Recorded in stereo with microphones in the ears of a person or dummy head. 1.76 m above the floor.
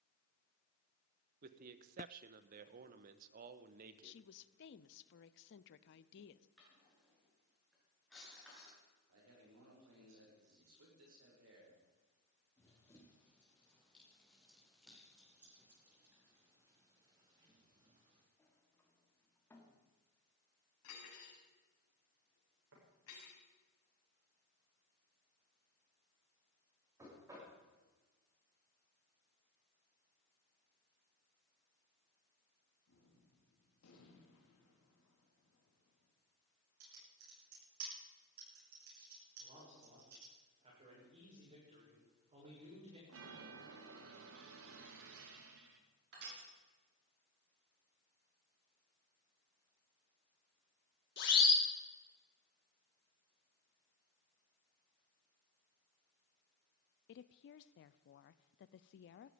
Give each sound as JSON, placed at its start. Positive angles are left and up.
{"t": 1.4, "sound": "a man speaking", "side_deg": -45, "distance_m": 1.2}
{"t": 4.0, "sound": "a woman speaking", "side_deg": 60, "distance_m": 0.7}
{"t": 6.6, "sound": "a drawer", "side_deg": 0, "distance_m": 7.0}
{"t": 9.1, "sound": "a man speaking", "side_deg": -80, "distance_m": 6.5}
{"t": 12.6, "sound": "running footsteps", "side_deg": 15, "distance_m": 4.0}
{"t": 18.4, "sound": "a sliding door", "side_deg": 10, "distance_m": 2.5}
{"t": 20.8, "sound": "cutlery clinking", "side_deg": 80, "distance_m": 7.0}
{"t": 22.7, "sound": "tapping", "side_deg": -70, "distance_m": 7.0}
{"t": 27.0, "sound": "knocking", "side_deg": -20, "distance_m": 6.0}
{"t": 32.9, "sound": "a gunshot", "side_deg": 85, "distance_m": 4.0}
{"t": 36.8, "sound": "typing on a keyboard", "side_deg": -80, "distance_m": 8.0}
{"t": 39.4, "sound": "a man speaking", "side_deg": -35, "distance_m": 6.5}
{"t": 43.1, "sound": "a chime", "side_deg": -70, "distance_m": 1.8}
{"t": 46.1, "sound": "crushing", "side_deg": -55, "distance_m": 5.5}
{"t": 51.2, "sound": "a siren", "side_deg": 55, "distance_m": 3.0}
{"t": 57.1, "sound": "a woman speaking", "side_deg": 55, "distance_m": 0.5}